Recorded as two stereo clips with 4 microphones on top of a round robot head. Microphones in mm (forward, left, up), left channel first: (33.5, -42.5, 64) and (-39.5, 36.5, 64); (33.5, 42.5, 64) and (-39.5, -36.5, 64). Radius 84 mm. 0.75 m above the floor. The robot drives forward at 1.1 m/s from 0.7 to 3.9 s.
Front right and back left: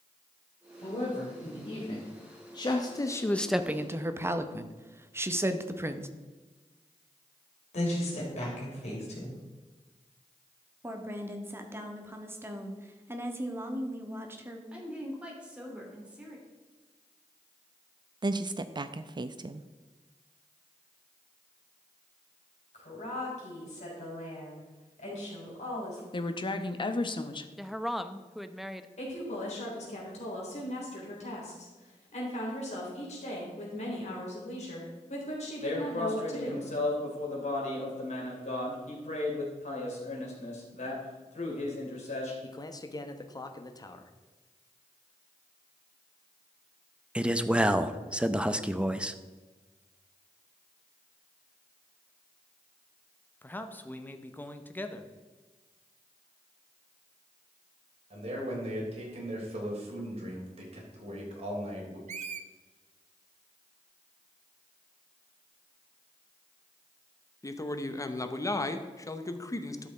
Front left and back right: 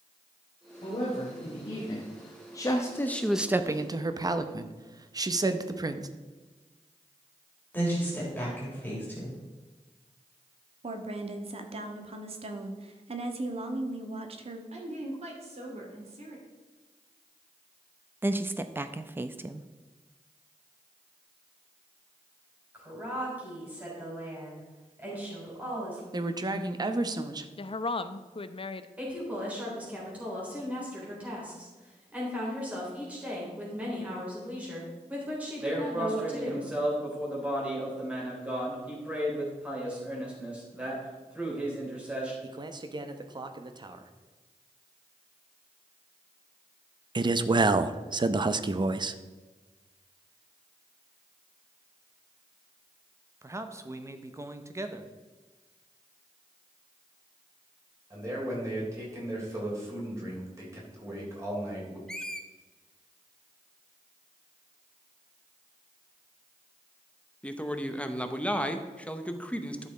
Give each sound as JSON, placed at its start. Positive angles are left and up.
{"t": 0.8, "sound": "a woman speaking", "azimuth_deg": 0, "distance_m": 3.0}
{"t": 7.7, "sound": "a woman speaking", "azimuth_deg": -25, "distance_m": 3.0}
{"t": 10.8, "sound": "a woman speaking", "azimuth_deg": -160, "distance_m": 1.3}
{"t": 14.7, "sound": "a woman speaking", "azimuth_deg": -150, "distance_m": 3.0}
{"t": 18.2, "sound": "a woman speaking", "azimuth_deg": 160, "distance_m": 0.5}
{"t": 22.7, "sound": "a woman speaking", "azimuth_deg": -60, "distance_m": 5.0}
{"t": 26.1, "sound": "a woman speaking", "azimuth_deg": -85, "distance_m": 0.8}
{"t": 27.6, "sound": "a woman speaking", "azimuth_deg": 45, "distance_m": 0.6}
{"t": 29.0, "sound": "a woman speaking", "azimuth_deg": -55, "distance_m": 3.5}
{"t": 35.6, "sound": "a man speaking", "azimuth_deg": -55, "distance_m": 3.5}
{"t": 42.4, "sound": "a man speaking", "azimuth_deg": -95, "distance_m": 1.0}
{"t": 47.1, "sound": "a man speaking", "azimuth_deg": -150, "distance_m": 0.6}
{"t": 53.4, "sound": "a man speaking", "azimuth_deg": -105, "distance_m": 0.9}
{"t": 58.1, "sound": "a man speaking", "azimuth_deg": 165, "distance_m": 3.0}
{"t": 62.1, "sound": "a squeak", "azimuth_deg": 130, "distance_m": 0.7}
{"t": 67.4, "sound": "a man speaking", "azimuth_deg": -20, "distance_m": 0.9}